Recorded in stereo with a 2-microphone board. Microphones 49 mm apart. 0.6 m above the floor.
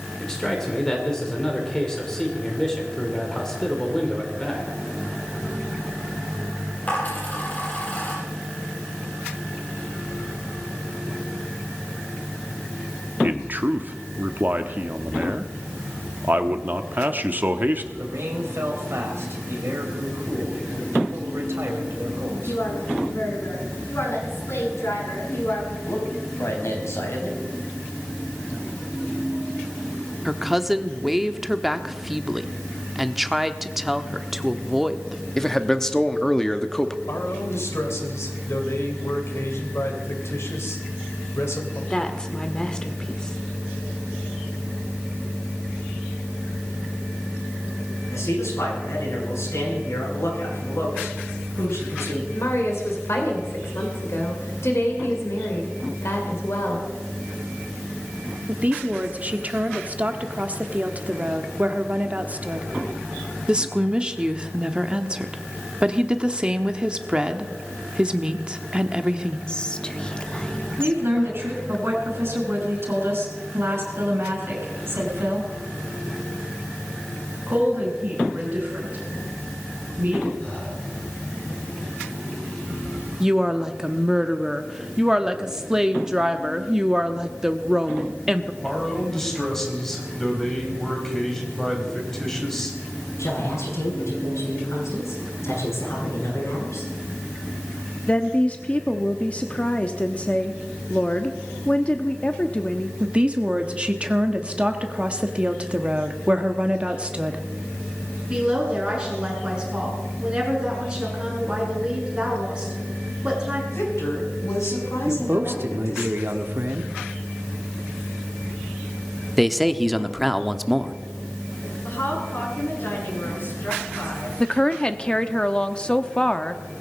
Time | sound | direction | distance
0.2 | a man speaking | 15° left (ahead or behind) | 2.5 m
6.9 | a dropped coin | 35° left (ahead or behind) | 8.5 m
13.2 | a man speaking | 40° right (ahead or behind) | 1.1 m
18.0 | a man speaking | 60° right (ahead or behind) | 3 m
22.4 | a woman speaking | 70° left (ahead or behind) | 8.5 m
25.9 | a man speaking | 70° left (ahead or behind) | 4.5 m
30.2 | a woman speaking | 5° right (ahead or behind) | 0.9 m
35.4 | a man speaking | 10° left (ahead or behind) | 0.9 m
37.0 | a man speaking | 70° left (ahead or behind) | 3 m
41.9 | a woman speaking | 15° left (ahead or behind) | 1.8 m
48.1 | a man speaking | 80° left | 9 m
52.3 | a woman speaking | 65° left (ahead or behind) | 3 m
58.5 | a woman speaking | 30° right (ahead or behind) | 1.3 m
63.5 | a woman speaking | 20° right (ahead or behind) | 1.1 m
69.5 | whispering | 20° left (ahead or behind) | 0.9 m
70.8 | a woman speaking | 55° right (ahead or behind) | 6.5 m
77.5 | a woman speaking | 35° right (ahead or behind) | 8.5 m
80.4 | breathing | 25° left (ahead or behind) | 6.5 m
83.2 | a woman speaking | 10° right (ahead or behind) | 0.7 m
88.6 | a man speaking | 10° left (ahead or behind) | 4 m
93.2 | a woman speaking | 80° left | 9 m
98.1 | a woman speaking | 30° left (ahead or behind) | 1.0 m
103.0 | a woman speaking | 25° right (ahead or behind) | 1.3 m
108.3 | a woman speaking | 20° right (ahead or behind) | 7.5 m
113.7 | a woman speaking | 75° left (ahead or behind) | 6.5 m
115.1 | a man speaking | 50° right (ahead or behind) | 1.4 m
119.4 | a man speaking | centre (ahead or behind) | 0.8 m
121.8 | a woman speaking | 55° left (ahead or behind) | 5.5 m
124.4 | a woman speaking | 20° left (ahead or behind) | 0.8 m